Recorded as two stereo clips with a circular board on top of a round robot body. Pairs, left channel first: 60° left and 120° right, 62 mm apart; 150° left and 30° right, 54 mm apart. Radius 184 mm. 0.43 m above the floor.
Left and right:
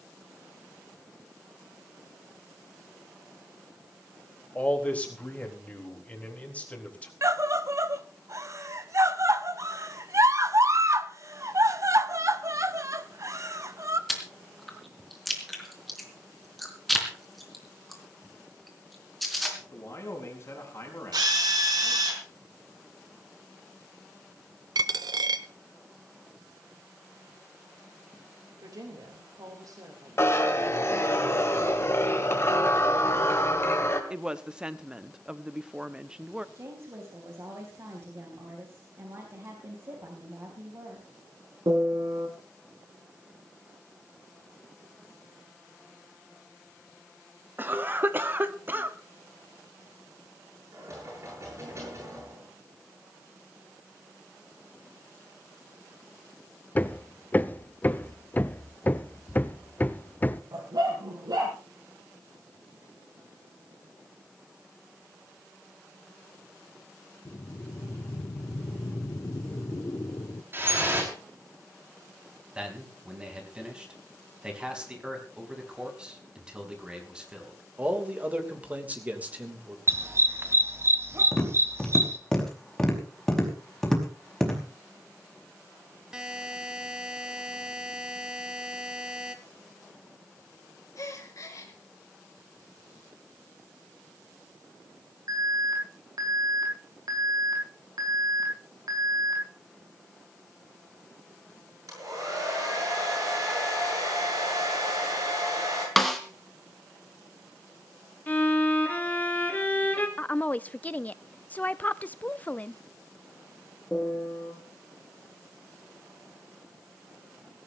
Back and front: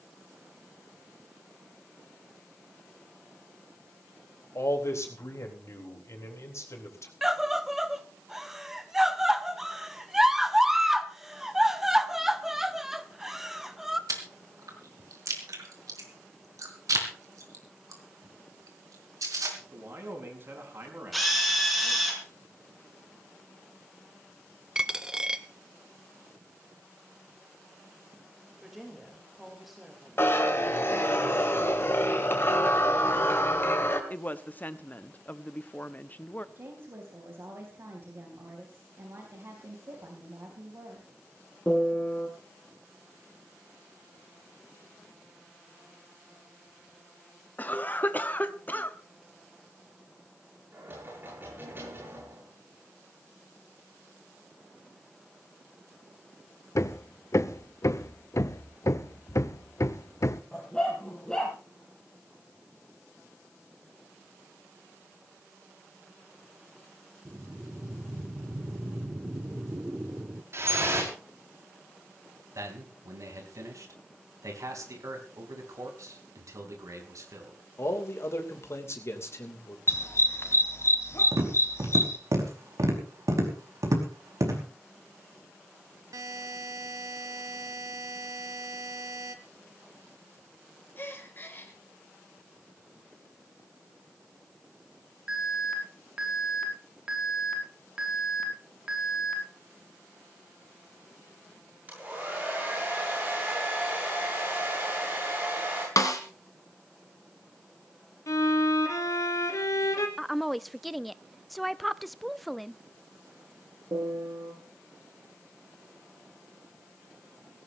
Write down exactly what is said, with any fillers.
All this Brienne knew in an instant of time. The Wyomings had a high morale. Virginia, hold the circle. It was the sentiment of the before-mentioned work. James Whistle was always kind to young artists and liked to have them sit on him while he worked. Then, when they had finished, they cast the earth over the corpse until the grave was filled. All the other complaints against him were... I'm always forgetting it, so I popped a spoonful in.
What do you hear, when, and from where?
4.5 s a man speaking: 130° left, 4 m
7.2 s a scream: 110° right, 1.4 m
14.1 s chewing: 25° right, 4 m
19.7 s a man speaking: 15° left, 5.5 m
21.1 s a drill: 120° right, 4.5 m
24.8 s a dropped coin: 105° right, 0.5 m
28.6 s a woman speaking: 115° right, 3.5 m
30.2 s a zipper: 110° left, 2.5 m
34.1 s a woman speaking: 175° left, 1.4 m
36.5 s a woman speaking: 70° right, 3.5 m
41.7 s a piano: 145° right, 4 m
47.6 s a cough: 165° right, 1.4 m
50.7 s knocking: 75° right, 8.5 m
56.8 s hammering: 125° left, 0.8 m
60.5 s a dog barking: 130° right, 5 m
67.2 s breathing: 30° left, 0.9 m
70.5 s dripping: 65° right, 5 m
72.5 s a man speaking: 45° right, 4 m
77.8 s a man speaking: 175° left, 3 m
79.9 s a dog barking: 170° right, 1.8 m
81.3 s tapping: 20° right, 5 m
86.1 s a buzzer: 40° right, 1.4 m
91.0 s a gasp: 100° left, 2.5 m
95.3 s an alarm: 105° right, 6 m
101.9 s a hair dryer: 90° right, 8.5 m
106.0 s a snare drum: 150° left, 2 m
108.3 s a violin: 125° left, 1.5 m
110.2 s a woman speaking: 65° left, 0.7 m
113.9 s a piano: 30° right, 8 m